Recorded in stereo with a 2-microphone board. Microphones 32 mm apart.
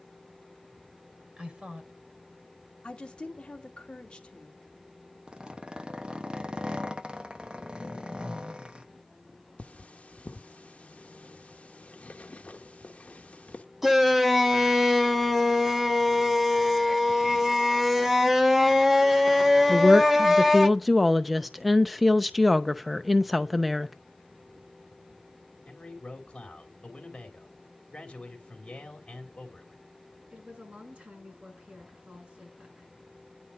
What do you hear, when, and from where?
1.4 s a woman speaking: 30° right (ahead or behind), 3 m
2.8 s a woman speaking: 30° left (ahead or behind), 2.0 m
5.3 s a zipper: 30° right (ahead or behind), 0.8 m
9.6 s cutlery clinking: 45° left (ahead or behind), 1.0 m
13.8 s a shout: 10° right (ahead or behind), 0.8 m
19.7 s a woman speaking: centre (ahead or behind), 0.7 m
25.7 s a man speaking: 25° left (ahead or behind), 4 m
30.3 s a woman speaking: 40° right (ahead or behind), 7.5 m